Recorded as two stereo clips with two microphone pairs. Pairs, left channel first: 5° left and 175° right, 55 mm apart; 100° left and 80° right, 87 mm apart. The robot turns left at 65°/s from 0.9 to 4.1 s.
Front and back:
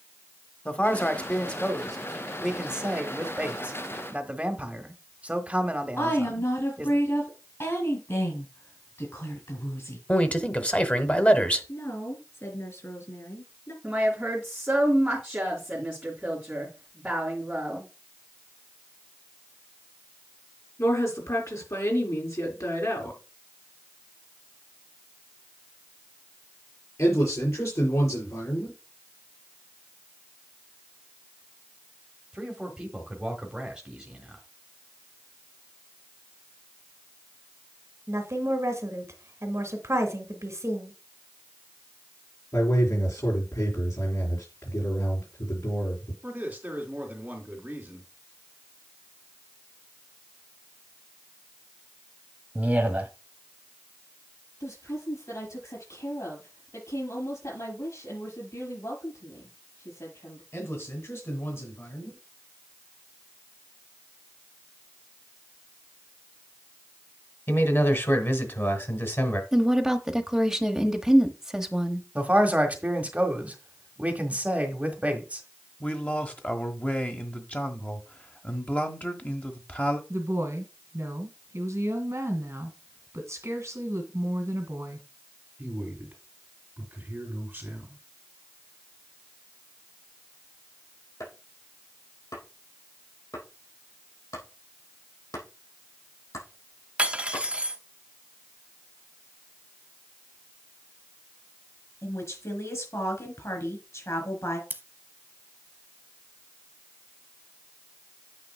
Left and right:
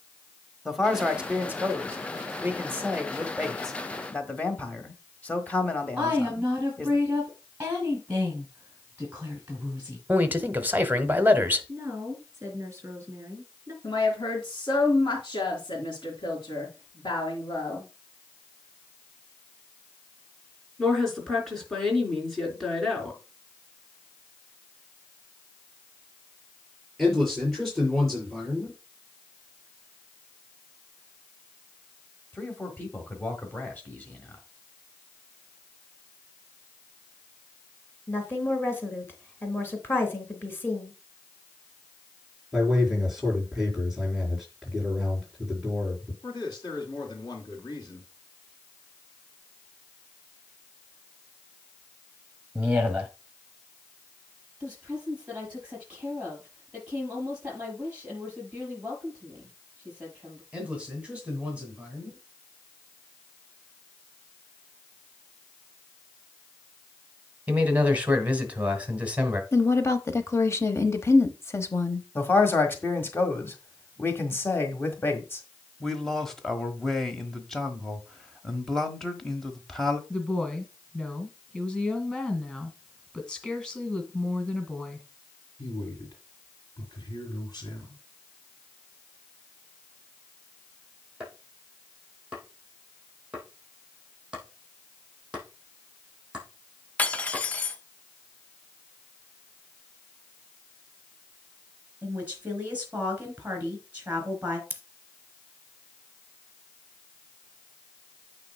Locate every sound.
0.7 s a man speaking: straight ahead, 1.2 m; by 7.0 s 155° left, 1.2 m
6.0 s a woman speaking: 10° right, 3.5 m
10.1 s a man speaking: 35° right, 1.0 m
11.7 s a woman speaking: 20° right, 3.5 m
13.8 s a woman speaking: 115° left, 2.5 m
20.8 s a woman speaking: 15° left, 3.5 m
27.0 s a man speaking: 15° left, 4 m
32.3 s a man speaking: 140° left, 1.5 m
38.1 s a woman speaking: 165° left, 2 m
42.5 s a man speaking: 10° left, 6 m
46.2 s a man speaking: 130° left, 3 m
52.5 s a man speaking: 140° right, 1.0 m
54.6 s a woman speaking: 5° right, 5.5 m
60.5 s a man speaking: 5° right, 2.5 m
67.5 s a man speaking: 10° right, 1.8 m
69.5 s a woman speaking: 110° left, 1.0 m
72.2 s a man speaking: 145° left, 1.6 m
75.8 s a man speaking: 20° left, 1.1 m
80.1 s a woman speaking: straight behind, 1.9 m
85.6 s a man speaking: 130° left, 3.5 m
91.2 s chopping: straight ahead, 4.5 m
97.0 s cutlery clinking: 150° left, 0.8 m
102.0 s a woman speaking: 10° right, 3.5 m
104.7 s scissors: 140° right, 0.9 m